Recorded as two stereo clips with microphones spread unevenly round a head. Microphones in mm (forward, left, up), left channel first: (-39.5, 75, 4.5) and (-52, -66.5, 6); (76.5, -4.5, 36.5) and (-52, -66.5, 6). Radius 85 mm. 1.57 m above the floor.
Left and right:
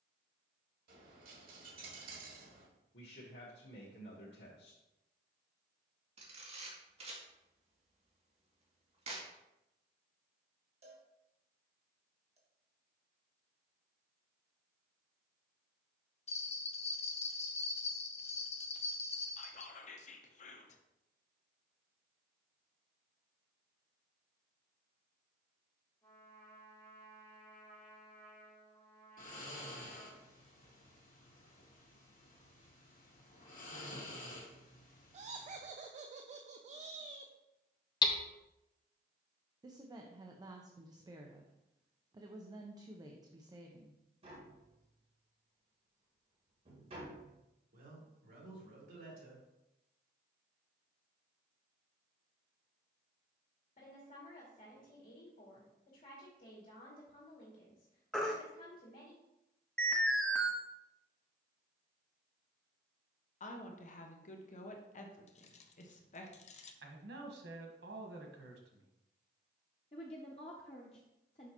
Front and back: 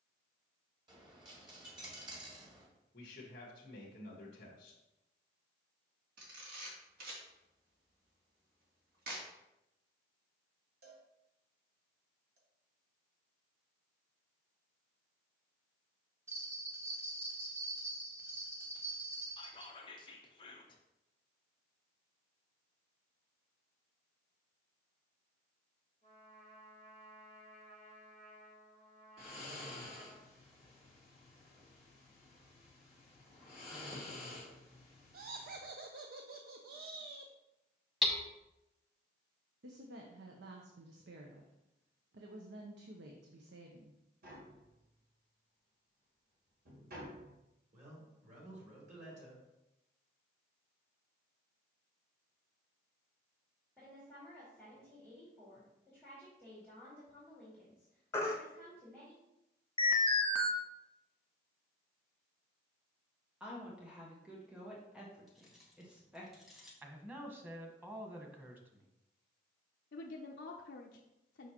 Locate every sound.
0.9 s a dropped coin: 90° right, 1.8 m
2.9 s a man speaking: 65° left, 1.2 m
6.2 s a camera shutter: 140° right, 2.5 m
10.8 s a cowbell: 145° right, 1.6 m
16.3 s a bell: 130° left, 0.7 m
19.4 s whispering: 65° left, 0.7 m
26.0 s a trumpet: 160° left, 3 m
29.2 s snoring: 115° left, 2.0 m
35.1 s laughter: 140° right, 0.6 m
38.0 s hammering: 90° left, 0.6 m
39.6 s a woman speaking: 160° right, 0.7 m
44.2 s tapping: 135° right, 2.5 m
47.7 s a man speaking: 115° right, 3 m
53.8 s a woman speaking: 120° left, 2 m
58.1 s a baby crying: straight ahead, 0.8 m
59.8 s an alarm: 5° left, 1.0 m
63.4 s a woman speaking: 115° left, 0.9 m
65.3 s keys jangling: 110° left, 0.6 m
66.8 s a man speaking: 75° right, 1.3 m
69.9 s a woman speaking: 25° left, 0.5 m